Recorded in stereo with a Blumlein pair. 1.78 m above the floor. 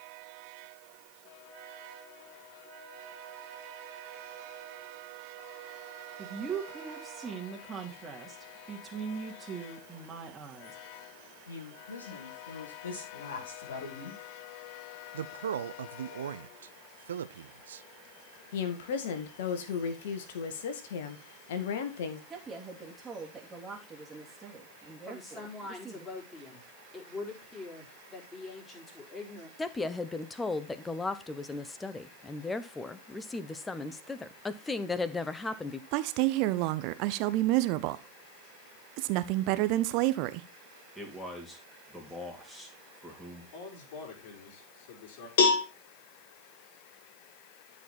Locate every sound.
6.2 s a woman speaking: 15° right, 2.5 m
11.5 s a woman speaking: 70° left, 3 m
12.8 s a woman speaking: 65° left, 3 m
15.1 s a man speaking: 65° right, 0.8 m
18.5 s a woman speaking: 55° left, 2 m
22.3 s a woman speaking: 10° right, 3 m
25.1 s a woman speaking: 15° left, 4 m
29.6 s a woman speaking: 10° left, 1.0 m
35.9 s a woman speaking: 45° right, 0.8 m
41.0 s a man speaking: 5° left, 3.5 m
43.5 s a man speaking: 45° left, 4 m
45.4 s a cowbell: 55° left, 1.8 m